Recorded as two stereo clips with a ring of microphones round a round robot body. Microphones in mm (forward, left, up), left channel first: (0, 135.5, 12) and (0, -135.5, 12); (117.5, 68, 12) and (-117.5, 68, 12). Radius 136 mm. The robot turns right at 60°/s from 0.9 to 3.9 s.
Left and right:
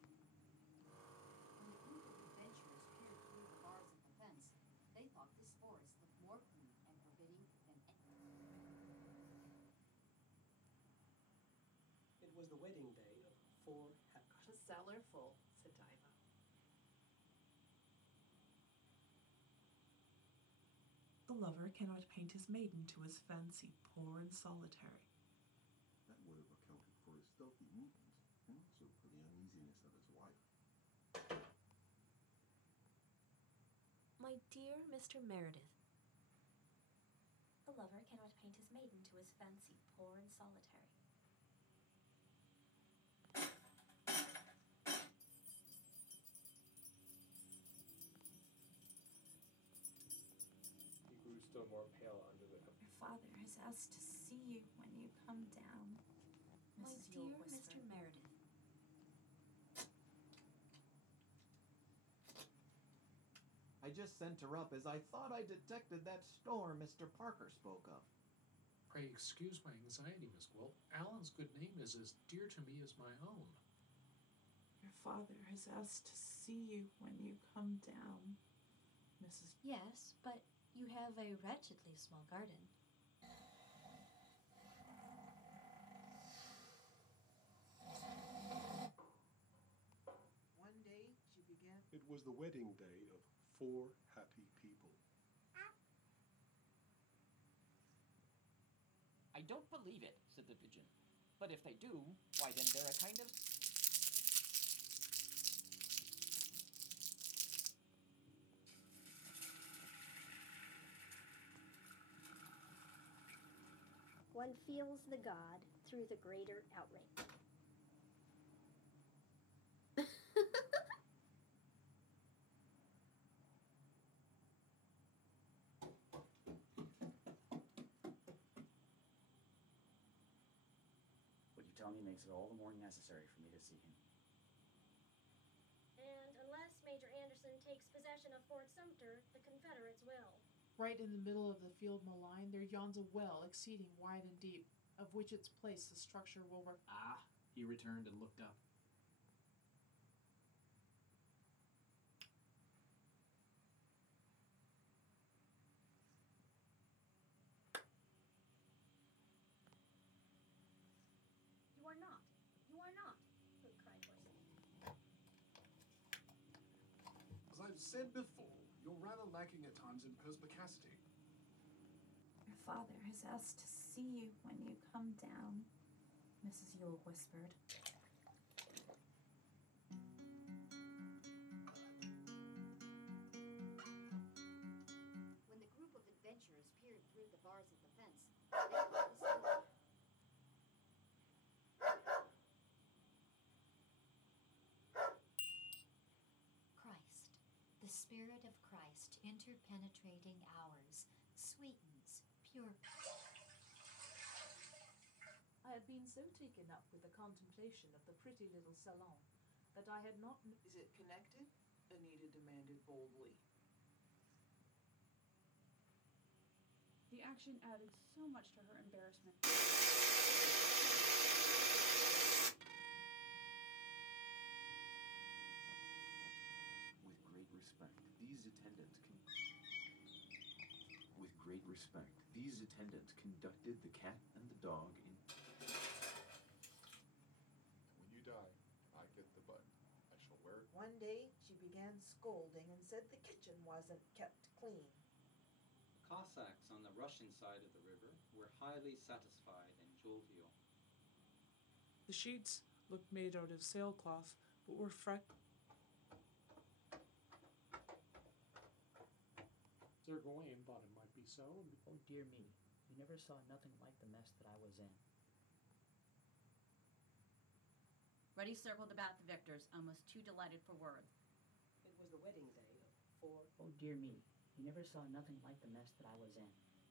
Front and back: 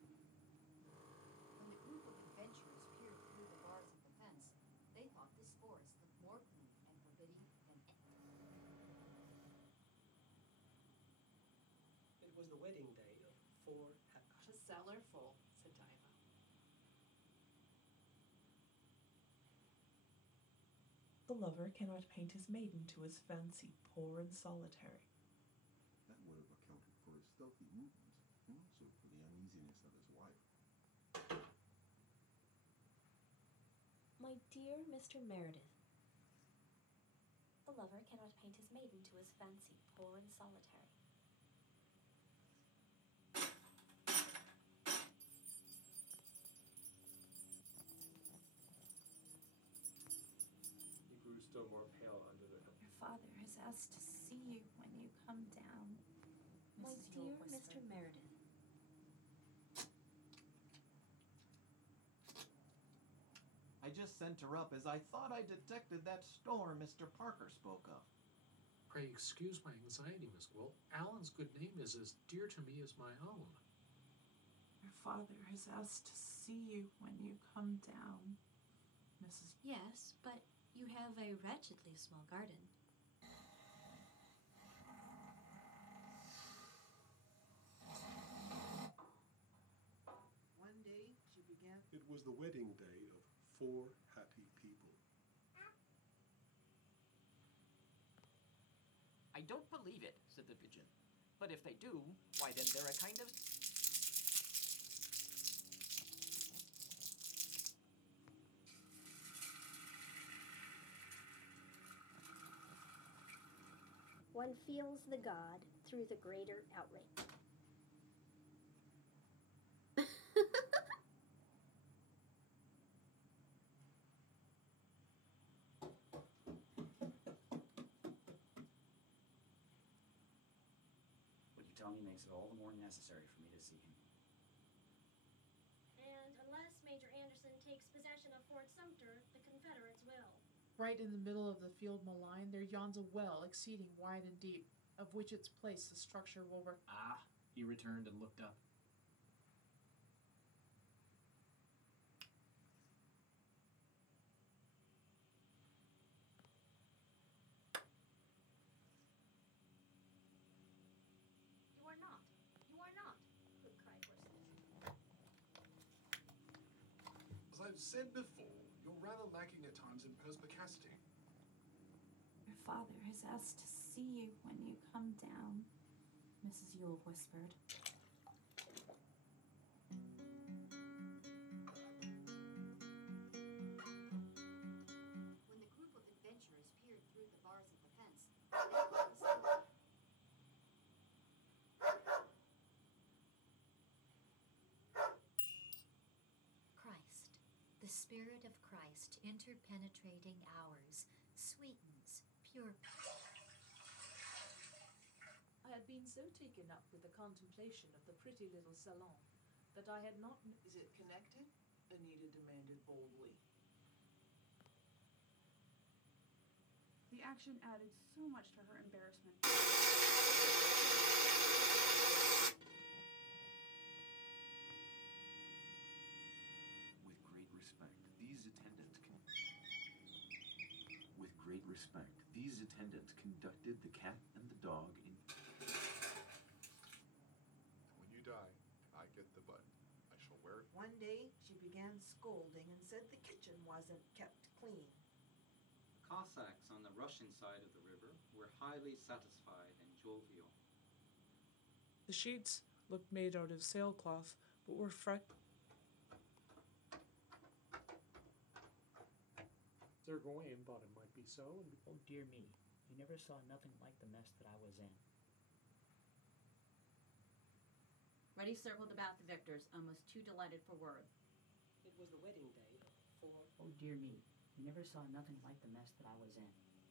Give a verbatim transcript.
When the group of adventurers peered through the bars of the fence, they thought this forest looked more clean and forbidding than anything. It was the wedding day of four happy. A cellar full, said Diva. The lover cannot paint his maiden to his fancy, poor and solitary. That would have accounted for his stealthy movements, and also for the uneasiness of his wife. My dear Mister Meredith, the lover cannot paint his maiden to his fancy, poor and solitary. He grew still more pale under the... Your father has asked to see you when you come down. My dear Mister Meredith. I just sent her up as I thought I detected that storm Mister Parker spoke of. Pray excuse my anxiety, Miss Gwilt. Alan's good name is as dear to me as my own. Your father has asked to see you when you come down, Missus Yes, but you have a wretchedly small garden. One day she began... It was the wedding day of four happy people. I don't believe it, said the pigeon. But if they do, why then they're a kind of... One feels the god through the greater outrage. What you tell me makes it all the more necessary for me to see him. And unless Major Anderson takes possession of Fort Sumter, the Confederates will. Right in the middle of the field malign, there yawns a well exceeding wide and deep, of which its place the structure will work. Ah, he returned and looked up. You are not. You are not, Hood cried hoarsely. As I've said before, you're rather lacking at times in perspicacity. Your father has asked to see you when you come down, Missus Yule whispered. When the group of adventurers peered through the bars of the fence, they thought this was... Christ. The Spirit of Christ, interpenetrating ours, sweetens, pure... I had been so taken up with the contemplation of the pretty little salon that I had not... Is it connected? Anita demanded boldly. The action added so much to her embarrassment. Respect, these attendants con- With great respect, these attendants conducted the cat and the dog in... When you die, I get the button. I shall wear it. One day, she began scolding and said the kitchen wasn't kept clean. Cossacks on the Russian side of the river were highly satisfied and jovial. The sheets looked made out of sailcloth, but were fresh. Sir Gawain thought it might be so. And... Oh, dear me. You never saw nothing like the mess that I was in. Reddy circled about the victors, almost too delighted for words. It was the wedding day of four... Oh, dear me. You never saw nothing like the mess that I was in.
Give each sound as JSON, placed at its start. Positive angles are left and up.
{"t": 1.6, "sound": "a woman speaking", "azimuth_deg": 55, "distance_m": 2.0}
{"t": 8.0, "sound": "a microwave", "azimuth_deg": 175, "distance_m": 1.7}
{"t": 12.2, "sound": "a man speaking", "azimuth_deg": 170, "distance_m": 2.0}
{"t": 14.3, "sound": "a woman speaking", "azimuth_deg": 175, "distance_m": 3.0}
{"t": 21.3, "sound": "a woman speaking", "azimuth_deg": -80, "distance_m": 1.4}
{"t": 26.1, "sound": "a man speaking", "azimuth_deg": 145, "distance_m": 1.5}
{"t": 31.1, "sound": "a door slam", "azimuth_deg": 180, "distance_m": 2.5}
{"t": 34.2, "sound": "a woman speaking", "azimuth_deg": -65, "distance_m": 0.6}
{"t": 37.7, "sound": "a woman speaking", "azimuth_deg": 180, "distance_m": 3.0}
{"t": 43.3, "sound": "a rattle", "azimuth_deg": 170, "distance_m": 1.6}
{"t": 45.2, "sound": "keys jangling", "azimuth_deg": 160, "distance_m": 3.0}
{"t": 51.1, "sound": "a man speaking", "azimuth_deg": 155, "distance_m": 4.0}
{"t": 52.8, "sound": "a woman speaking", "azimuth_deg": 180, "distance_m": 3.0}
{"t": 56.8, "sound": "a woman speaking", "azimuth_deg": -125, "distance_m": 1.3}
{"t": 59.8, "sound": "tape being pulled", "azimuth_deg": -175, "distance_m": 2.5}
{"t": 63.8, "sound": "a man speaking", "azimuth_deg": -165, "distance_m": 0.6}
{"t": 68.9, "sound": "a man speaking", "azimuth_deg": -165, "distance_m": 1.7}
{"t": 74.8, "sound": "a woman speaking", "azimuth_deg": 170, "distance_m": 3.5}
{"t": 79.6, "sound": "a woman speaking", "azimuth_deg": 165, "distance_m": 1.4}
{"t": 83.2, "sound": "snoring", "azimuth_deg": -165, "distance_m": 1.4}
{"t": 89.0, "sound": "a snare drum", "azimuth_deg": 170, "distance_m": 4.0}
{"t": 90.5, "sound": "a woman speaking", "azimuth_deg": 150, "distance_m": 2.0}
{"t": 91.9, "sound": "a man speaking", "azimuth_deg": -175, "distance_m": 0.8}
{"t": 95.5, "sound": "a child speaking", "azimuth_deg": -70, "distance_m": 0.6}
{"t": 99.3, "sound": "a man speaking", "azimuth_deg": -20, "distance_m": 0.6}
{"t": 102.3, "sound": "crumpling", "azimuth_deg": -130, "distance_m": 0.7}
{"t": 108.7, "sound": "frying", "azimuth_deg": -175, "distance_m": 2.5}
{"t": 114.3, "sound": "a woman speaking", "azimuth_deg": 40, "distance_m": 0.6}
{"t": 117.2, "sound": "a gunshot", "azimuth_deg": -175, "distance_m": 2.5}
{"t": 120.0, "sound": "a giggle", "azimuth_deg": 140, "distance_m": 0.6}
{"t": 125.8, "sound": "running footsteps", "azimuth_deg": -90, "distance_m": 1.3}
{"t": 131.6, "sound": "a man speaking", "azimuth_deg": 170, "distance_m": 3.0}
{"t": 136.0, "sound": "a woman speaking", "azimuth_deg": 180, "distance_m": 4.0}
{"t": 140.8, "sound": "a woman speaking", "azimuth_deg": 150, "distance_m": 1.3}
{"t": 146.9, "sound": "a man speaking", "azimuth_deg": 160, "distance_m": 1.7}
{"t": 152.2, "sound": "a finger snap", "azimuth_deg": -155, "distance_m": 0.8}
{"t": 157.7, "sound": "a clap", "azimuth_deg": -175, "distance_m": 0.9}
{"t": 161.8, "sound": "a woman speaking", "azimuth_deg": 170, "distance_m": 2.0}
{"t": 164.0, "sound": "a drawer", "azimuth_deg": 150, "distance_m": 1.0}
{"t": 167.5, "sound": "a man speaking", "azimuth_deg": 170, "distance_m": 1.9}
{"t": 172.5, "sound": "a woman speaking", "azimuth_deg": 175, "distance_m": 3.5}
{"t": 177.7, "sound": "footsteps", "azimuth_deg": 40, "distance_m": 1.0}
{"t": 179.9, "sound": "a guitar", "azimuth_deg": -135, "distance_m": 1.3}
{"t": 185.5, "sound": "a woman speaking", "azimuth_deg": -175, "distance_m": 3.5}
{"t": 188.5, "sound": "a dog barking", "azimuth_deg": 175, "distance_m": 2.0}
{"t": 195.4, "sound": "a chime", "azimuth_deg": 45, "distance_m": 0.5}
{"t": 196.8, "sound": "a woman speaking", "azimuth_deg": 150, "distance_m": 1.1}
{"t": 202.8, "sound": "a splash", "azimuth_deg": -145, "distance_m": 1.0}
{"t": 205.6, "sound": "a woman speaking", "azimuth_deg": 170, "distance_m": 1.6}
{"t": 210.6, "sound": "a woman speaking", "azimuth_deg": 180, "distance_m": 2.5}
{"t": 217.1, "sound": "a woman speaking", "azimuth_deg": -155, "distance_m": 1.2}
{"t": 219.4, "sound": "a buzzer", "azimuth_deg": -160, "distance_m": 1.6}
{"t": 222.6, "sound": "a violin", "azimuth_deg": -110, "distance_m": 0.5}
{"t": 227.0, "sound": "a man speaking", "azimuth_deg": -165, "distance_m": 0.9}
{"t": 229.3, "sound": "a bird", "azimuth_deg": 125, "distance_m": 0.8}
{"t": 231.2, "sound": "a man speaking", "azimuth_deg": 165, "distance_m": 3.5}
{"t": 235.3, "sound": "cutlery clinking", "azimuth_deg": 160, "distance_m": 3.0}
{"t": 237.9, "sound": "a man speaking", "azimuth_deg": 160, "distance_m": 1.1}
{"t": 240.7, "sound": "a woman speaking", "azimuth_deg": 160, "distance_m": 4.0}
{"t": 245.9, "sound": "a man speaking", "azimuth_deg": 160, "distance_m": 2.5}
{"t": 252.1, "sound": "a woman speaking", "azimuth_deg": 40, "distance_m": 0.6}
{"t": 255.3, "sound": "running footsteps", "azimuth_deg": -170, "distance_m": 1.0}
{"t": 260.0, "sound": "a man speaking", "azimuth_deg": 120, "distance_m": 0.8}
{"t": 261.9, "sound": "a man speaking", "azimuth_deg": 30, "distance_m": 0.8}
{"t": 268.4, "sound": "a woman speaking", "azimuth_deg": -130, "distance_m": 0.8}
{"t": 271.8, "sound": "a man speaking", "azimuth_deg": 170, "distance_m": 2.0}
{"t": 273.6, "sound": "a man speaking", "azimuth_deg": 170, "distance_m": 3.0}